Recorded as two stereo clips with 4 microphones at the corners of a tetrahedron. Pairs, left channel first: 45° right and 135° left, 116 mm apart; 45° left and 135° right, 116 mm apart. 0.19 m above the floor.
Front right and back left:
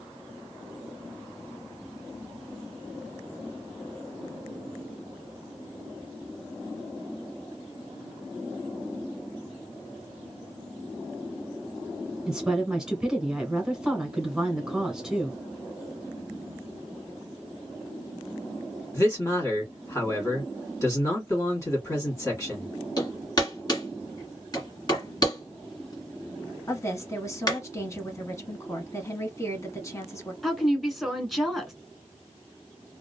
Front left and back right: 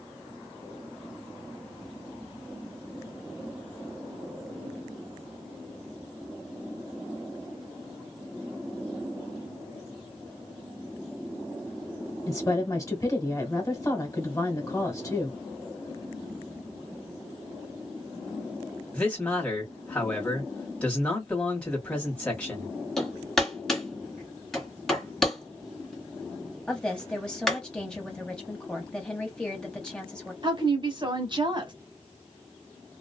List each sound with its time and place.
12.3 s a woman speaking: 55° left, 1.4 m
18.9 s a man speaking: 25° right, 1.5 m
23.0 s hammering: 40° right, 1.6 m
26.7 s a woman speaking: 30° right, 1.0 m
30.4 s a woman speaking: 135° right, 1.2 m